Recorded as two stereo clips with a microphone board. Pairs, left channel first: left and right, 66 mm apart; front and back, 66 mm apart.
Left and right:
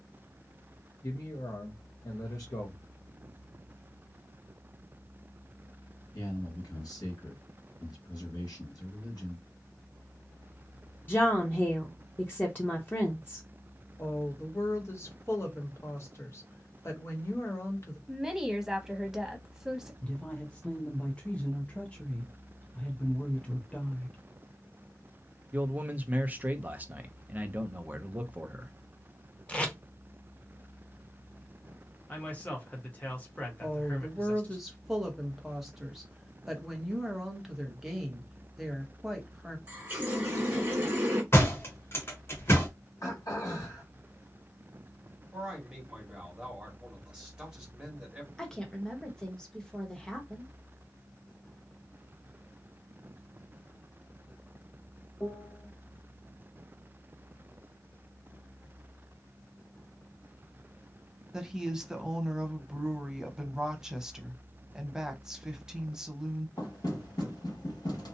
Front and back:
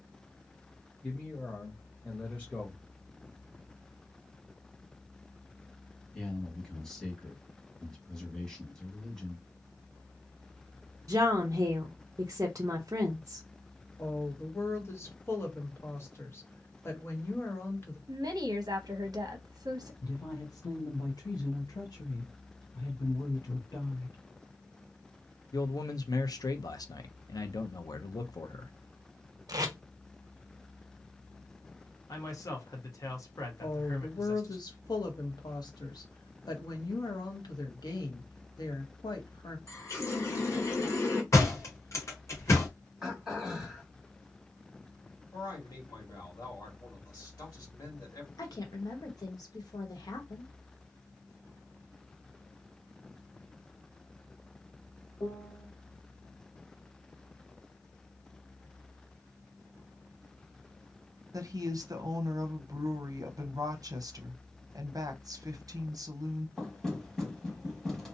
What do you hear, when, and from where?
1.0 s a man speaking: 70° left, 0.6 m
6.1 s a man speaking: 80° left, 1.4 m
11.1 s a woman speaking: 150° left, 0.5 m
14.0 s a woman speaking: 45° left, 0.9 m
18.1 s a woman speaking: 170° right, 0.6 m
20.0 s a woman speaking: 20° left, 0.5 m
25.5 s a man speaking: 25° right, 0.5 m
29.5 s tape being pulled: 160° left, 0.5 m
32.1 s a man speaking: 25° left, 0.9 m
33.6 s a woman speaking: straight ahead, 0.8 m
39.7 s a running tap: 30° right, 1.0 m
41.3 s a door slam: 40° left, 1.0 m
43.0 s throat clearing: 95° left, 1.2 m
45.3 s a man speaking: 10° right, 1.5 m
48.4 s a woman speaking: 10° left, 1.0 m
55.2 s a piano: 25° left, 0.8 m
61.3 s a woman speaking: 170° right, 0.7 m
66.6 s knocking: 85° left, 1.4 m